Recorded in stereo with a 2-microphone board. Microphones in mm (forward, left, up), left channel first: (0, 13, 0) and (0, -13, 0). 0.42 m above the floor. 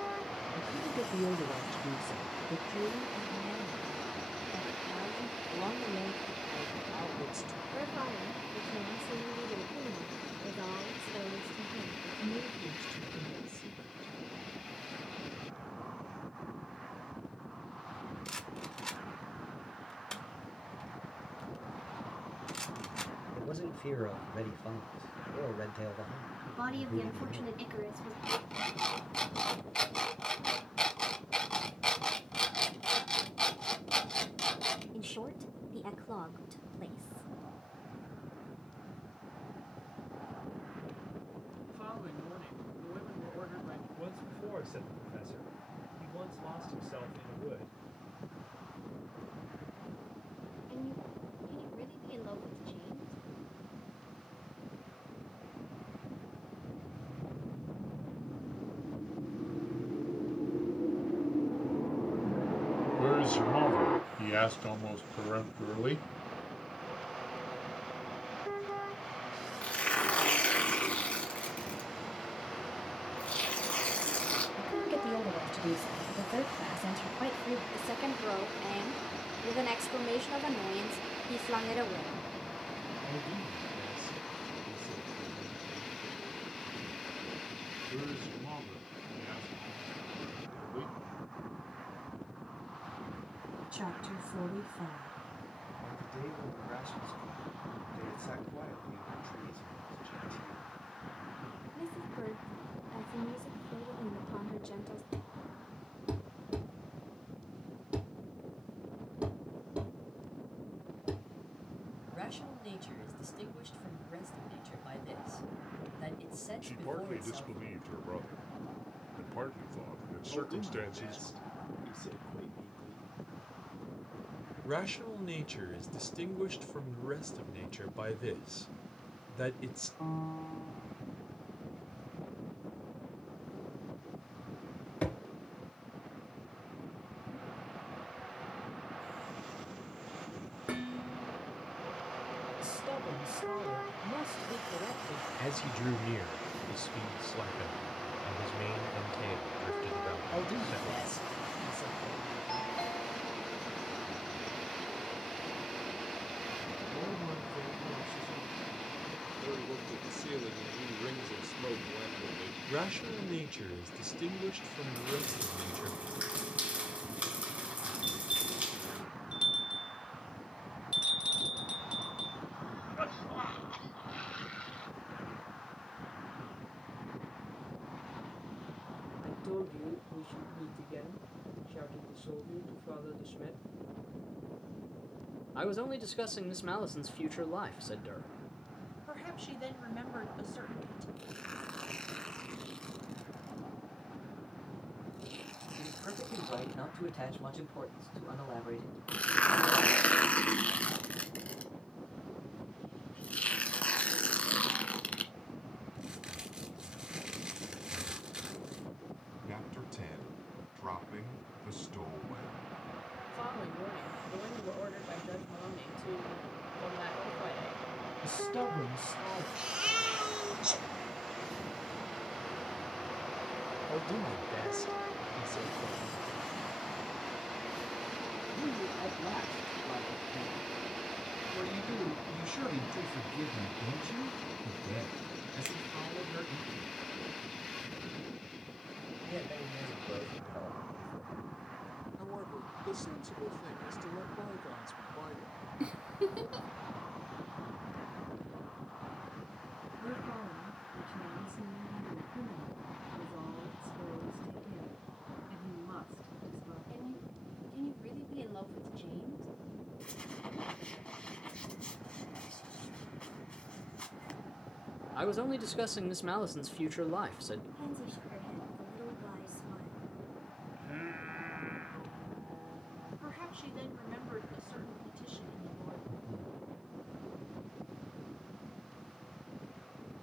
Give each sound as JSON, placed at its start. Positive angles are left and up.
{"t": 0.6, "sound": "a woman speaking", "side_deg": 20, "distance_m": 0.9}
{"t": 2.7, "sound": "a woman speaking", "side_deg": -35, "distance_m": 2.5}
{"t": 5.5, "sound": "a woman speaking", "side_deg": -20, "distance_m": 1.1}
{"t": 7.7, "sound": "a woman speaking", "side_deg": -45, "distance_m": 1.2}
{"t": 12.0, "sound": "a woman speaking", "side_deg": 40, "distance_m": 1.4}
{"t": 18.2, "sound": "a rattle", "side_deg": 25, "distance_m": 1.4}
{"t": 23.4, "sound": "a man speaking", "side_deg": 50, "distance_m": 1.4}
{"t": 26.5, "sound": "a woman speaking", "side_deg": -45, "distance_m": 3.5}
{"t": 28.2, "sound": "an alarm clock", "side_deg": 35, "distance_m": 1.2}
{"t": 34.9, "sound": "a woman speaking", "side_deg": 25, "distance_m": 1.0}
{"t": 41.7, "sound": "a woman speaking", "side_deg": -50, "distance_m": 4.0}
{"t": 44.0, "sound": "a man speaking", "side_deg": -40, "distance_m": 1.6}
{"t": 50.7, "sound": "a woman speaking", "side_deg": 50, "distance_m": 1.3}
{"t": 56.6, "sound": "a whoosh", "side_deg": 40, "distance_m": 2.5}
{"t": 63.0, "sound": "a man speaking", "side_deg": 60, "distance_m": 1.8}
{"t": 69.6, "sound": "tearing paper", "side_deg": 75, "distance_m": 3.0}
{"t": 74.6, "sound": "a woman speaking", "side_deg": 0, "distance_m": 1.7}
{"t": 77.7, "sound": "a woman speaking", "side_deg": -20, "distance_m": 1.0}
{"t": 83.0, "sound": "a man speaking", "side_deg": -75, "distance_m": 3.0}
{"t": 87.9, "sound": "a man speaking", "side_deg": -70, "distance_m": 3.0}
{"t": 93.7, "sound": "a woman speaking", "side_deg": -60, "distance_m": 3.5}
{"t": 95.8, "sound": "a man speaking", "side_deg": 65, "distance_m": 3.0}
{"t": 101.8, "sound": "a woman speaking", "side_deg": 35, "distance_m": 1.6}
{"t": 105.1, "sound": "a thud", "side_deg": -60, "distance_m": 3.5}
{"t": 112.1, "sound": "a man speaking", "side_deg": 20, "distance_m": 2.0}
{"t": 116.6, "sound": "a man speaking", "side_deg": -5, "distance_m": 1.0}
{"t": 120.3, "sound": "a man speaking", "side_deg": 50, "distance_m": 3.5}
{"t": 124.6, "sound": "a man speaking", "side_deg": 30, "distance_m": 1.1}
{"t": 130.0, "sound": "a piano", "side_deg": 80, "distance_m": 0.7}
{"t": 135.0, "sound": "a thud", "side_deg": 70, "distance_m": 3.0}
{"t": 140.7, "sound": "dishes clattering", "side_deg": -85, "distance_m": 3.5}
{"t": 142.6, "sound": "a man speaking", "side_deg": -45, "distance_m": 1.5}
{"t": 145.4, "sound": "a man speaking", "side_deg": 45, "distance_m": 1.0}
{"t": 150.3, "sound": "a man speaking", "side_deg": 40, "distance_m": 3.0}
{"t": 152.5, "sound": "a doorbell", "side_deg": 60, "distance_m": 4.0}
{"t": 156.9, "sound": "a man speaking", "side_deg": -65, "distance_m": 3.5}
{"t": 159.4, "sound": "a man speaking", "side_deg": -25, "distance_m": 0.8}
{"t": 162.7, "sound": "a man speaking", "side_deg": -40, "distance_m": 0.9}
{"t": 164.9, "sound": "dripping", "side_deg": -75, "distance_m": 4.0}
{"t": 168.0, "sound": "a bell", "side_deg": -40, "distance_m": 4.0}
{"t": 172.5, "sound": "a cough", "side_deg": 55, "distance_m": 2.0}
{"t": 179.2, "sound": "a woman speaking", "side_deg": 30, "distance_m": 1.4}
{"t": 185.6, "sound": "a man speaking", "side_deg": 35, "distance_m": 1.1}
{"t": 189.1, "sound": "a woman speaking", "side_deg": 10, "distance_m": 2.0}
{"t": 191.2, "sound": "tearing paper", "side_deg": 30, "distance_m": 0.9}
{"t": 195.8, "sound": "a man speaking", "side_deg": 30, "distance_m": 3.5}
{"t": 199.1, "sound": "tearing paper", "side_deg": 85, "distance_m": 1.1}
{"t": 205.9, "sound": "a crack", "side_deg": -35, "distance_m": 3.0}
{"t": 209.5, "sound": "a man speaking", "side_deg": -30, "distance_m": 3.0}
{"t": 213.3, "sound": "a woman speaking", "side_deg": 35, "distance_m": 1.6}
{"t": 218.2, "sound": "a man speaking", "side_deg": 60, "distance_m": 2.5}
{"t": 219.6, "sound": "a baby crying", "side_deg": -40, "distance_m": 4.0}
{"t": 223.9, "sound": "a man speaking", "side_deg": 35, "distance_m": 0.9}
{"t": 228.5, "sound": "a man speaking", "side_deg": 55, "distance_m": 3.0}
{"t": 231.5, "sound": "a man speaking", "side_deg": -40, "distance_m": 4.5}
{"t": 235.7, "sound": "a finger snap", "side_deg": -45, "distance_m": 1.5}
{"t": 239.3, "sound": "a man speaking", "side_deg": -5, "distance_m": 2.5}
{"t": 242.2, "sound": "a woman speaking", "side_deg": 15, "distance_m": 0.8}
{"t": 245.8, "sound": "a giggle", "side_deg": -60, "distance_m": 0.8}
{"t": 250.0, "sound": "a woman speaking", "side_deg": -80, "distance_m": 4.0}
{"t": 256.9, "sound": "a woman speaking", "side_deg": 20, "distance_m": 2.5}
{"t": 260.0, "sound": "a squeak", "side_deg": 50, "distance_m": 1.4}
{"t": 265.1, "sound": "a man speaking", "side_deg": -10, "distance_m": 0.8}
{"t": 267.8, "sound": "a woman speaking", "side_deg": -75, "distance_m": 3.5}
{"t": 270.8, "sound": "singing", "side_deg": -75, "distance_m": 0.9}
{"t": 273.2, "sound": "a woman speaking", "side_deg": -55, "distance_m": 3.0}
{"t": 276.1, "sound": "breathing", "side_deg": 5, "distance_m": 1.8}